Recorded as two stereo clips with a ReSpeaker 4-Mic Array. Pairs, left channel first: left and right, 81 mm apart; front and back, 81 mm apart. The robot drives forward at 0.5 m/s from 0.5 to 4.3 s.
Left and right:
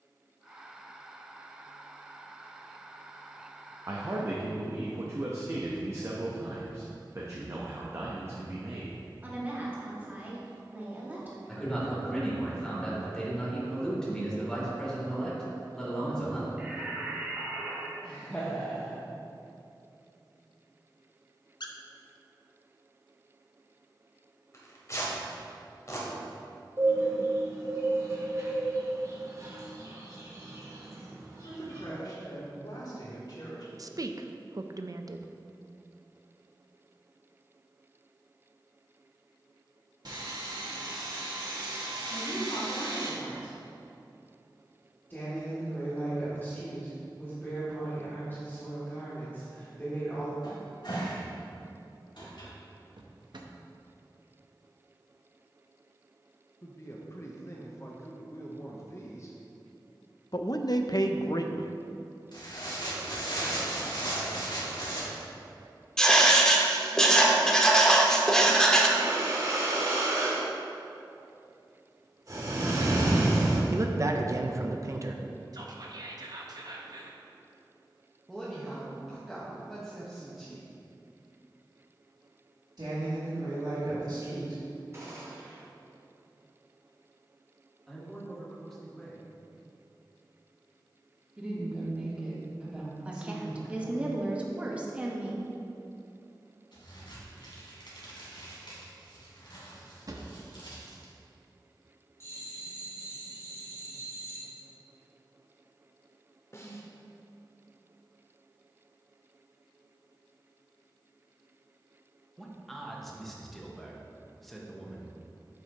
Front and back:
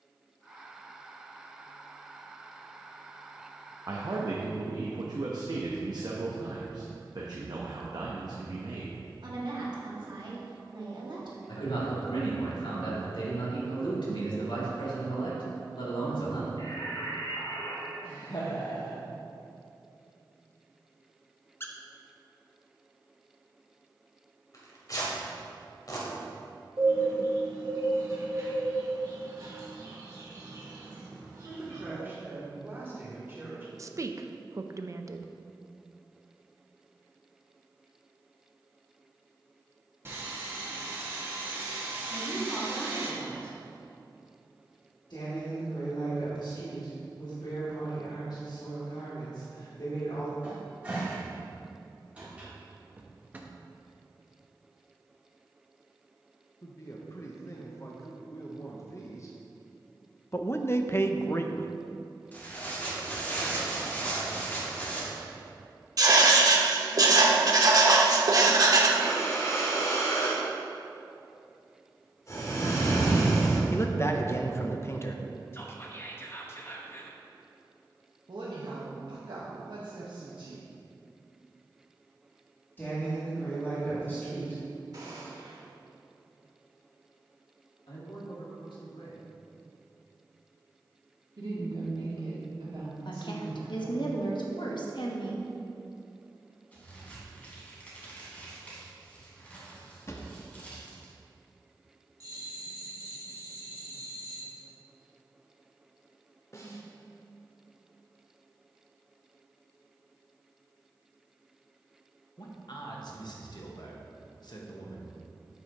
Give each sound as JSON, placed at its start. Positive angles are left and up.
{"t": 3.9, "sound": "a man speaking", "azimuth_deg": -135, "distance_m": 0.7}
{"t": 9.2, "sound": "a woman speaking", "azimuth_deg": -160, "distance_m": 2.0}
{"t": 11.5, "sound": "a man speaking", "azimuth_deg": 5, "distance_m": 3.0}
{"t": 16.6, "sound": "singing", "azimuth_deg": -25, "distance_m": 2.0}
{"t": 18.0, "sound": "laughter", "azimuth_deg": 20, "distance_m": 1.1}
{"t": 21.6, "sound": "a squeak", "azimuth_deg": 60, "distance_m": 0.6}
{"t": 24.5, "sound": "tearing paper", "azimuth_deg": 40, "distance_m": 1.8}
{"t": 26.8, "sound": "a bird", "azimuth_deg": -140, "distance_m": 1.6}
{"t": 31.3, "sound": "a man speaking", "azimuth_deg": 120, "distance_m": 2.5}
{"t": 33.8, "sound": "a woman speaking", "azimuth_deg": -130, "distance_m": 0.5}
{"t": 40.0, "sound": "sawing", "azimuth_deg": -120, "distance_m": 1.7}
{"t": 42.1, "sound": "a woman speaking", "azimuth_deg": 75, "distance_m": 2.0}
{"t": 45.1, "sound": "a woman speaking", "azimuth_deg": 25, "distance_m": 2.5}
{"t": 50.4, "sound": "a cupboard door", "azimuth_deg": 110, "distance_m": 2.0}
{"t": 53.0, "sound": "a drawer", "azimuth_deg": -110, "distance_m": 0.7}
{"t": 56.6, "sound": "a man speaking", "azimuth_deg": 40, "distance_m": 0.8}
{"t": 60.3, "sound": "a man speaking", "azimuth_deg": 55, "distance_m": 0.5}
{"t": 62.3, "sound": "tearing paper", "azimuth_deg": 65, "distance_m": 2.0}
{"t": 66.0, "sound": "writing", "azimuth_deg": 170, "distance_m": 0.9}
{"t": 69.0, "sound": "breathing", "azimuth_deg": -50, "distance_m": 1.5}
{"t": 73.7, "sound": "a man speaking", "azimuth_deg": -50, "distance_m": 0.7}
{"t": 75.5, "sound": "whispering", "azimuth_deg": -60, "distance_m": 1.2}
{"t": 78.3, "sound": "a woman speaking", "azimuth_deg": 180, "distance_m": 1.1}
{"t": 82.8, "sound": "a woman speaking", "azimuth_deg": -65, "distance_m": 2.5}
{"t": 84.9, "sound": "a gunshot", "azimuth_deg": -145, "distance_m": 2.5}
{"t": 87.9, "sound": "a man speaking", "azimuth_deg": 0, "distance_m": 2.0}
{"t": 91.4, "sound": "a woman speaking", "azimuth_deg": -165, "distance_m": 2.5}
{"t": 93.0, "sound": "a woman speaking", "azimuth_deg": -15, "distance_m": 1.1}
{"t": 96.7, "sound": "a crack", "azimuth_deg": 70, "distance_m": 2.5}
{"t": 100.1, "sound": "a drawer", "azimuth_deg": -55, "distance_m": 0.7}
{"t": 102.2, "sound": "a bell", "azimuth_deg": 145, "distance_m": 2.0}
{"t": 106.5, "sound": "a snare drum", "azimuth_deg": 45, "distance_m": 1.0}
{"t": 112.4, "sound": "a man speaking", "azimuth_deg": 0, "distance_m": 1.2}